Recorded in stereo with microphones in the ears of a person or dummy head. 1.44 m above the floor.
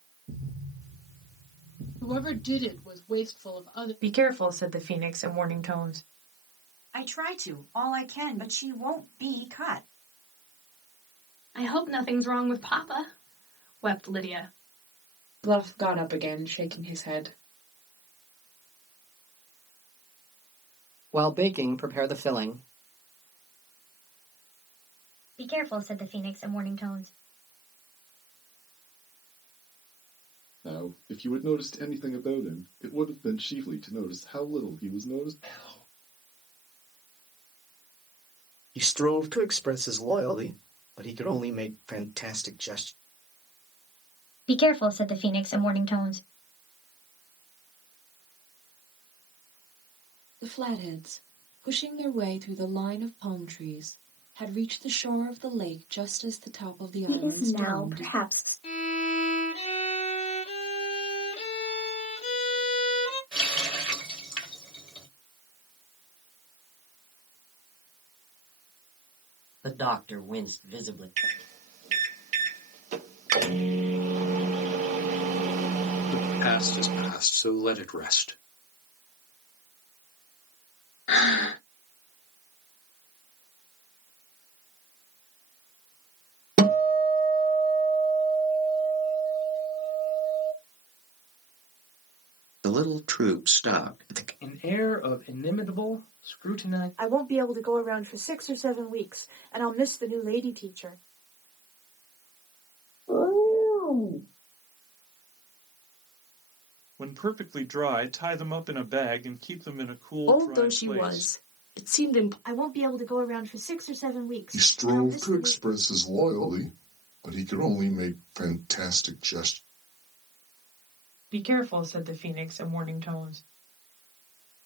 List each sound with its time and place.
0.3 s an explosion: 70° right (ahead or behind), 1.0 m
2.0 s a woman speaking: 25° left (ahead or behind), 1.1 m
4.0 s a woman speaking: 60° right (ahead or behind), 0.8 m
6.9 s a woman speaking: 15° right (ahead or behind), 1.3 m
11.6 s a woman speaking: 5° left (ahead or behind), 1.3 m
15.4 s a woman speaking: 25° right (ahead or behind), 1.1 m
21.1 s a man speaking: 15° right (ahead or behind), 0.6 m
25.4 s a woman speaking: 5° right (ahead or behind), 1.4 m
30.6 s a man speaking: 5° left (ahead or behind), 0.8 m
35.4 s whispering: 10° left (ahead or behind), 0.9 m
38.8 s a man speaking: 5° right (ahead or behind), 0.7 m
44.5 s a woman speaking: 35° left (ahead or behind), 1.1 m
50.4 s a woman speaking: 55° right (ahead or behind), 1.2 m
57.1 s a woman speaking: 15° left (ahead or behind), 1.2 m
58.6 s a violin: 40° left (ahead or behind), 0.8 m
63.3 s a running tap: centre (ahead or behind), 1.5 m
69.6 s a man speaking: 5° right (ahead or behind), 1.4 m
71.2 s a microwave: 40° right (ahead or behind), 0.6 m
76.1 s a man speaking: 55° left (ahead or behind), 0.8 m
81.1 s breathing: 65° left (ahead or behind), 0.6 m
86.6 s a guitar: 45° right (ahead or behind), 0.5 m
92.6 s a man speaking: 60° right (ahead or behind), 0.6 m
94.4 s a man speaking: 50° left (ahead or behind), 0.5 m
97.0 s a woman speaking: 10° right (ahead or behind), 0.7 m
103.1 s a cat meowing: 15° left (ahead or behind), 1.2 m
107.0 s a man speaking: 15° right (ahead or behind), 0.6 m
110.3 s a woman speaking: 75° left (ahead or behind), 0.6 m
112.5 s a woman speaking: 5° left (ahead or behind), 1.5 m
114.5 s a man speaking: 20° right (ahead or behind), 1.0 m
121.3 s a woman speaking: 35° right (ahead or behind), 1.2 m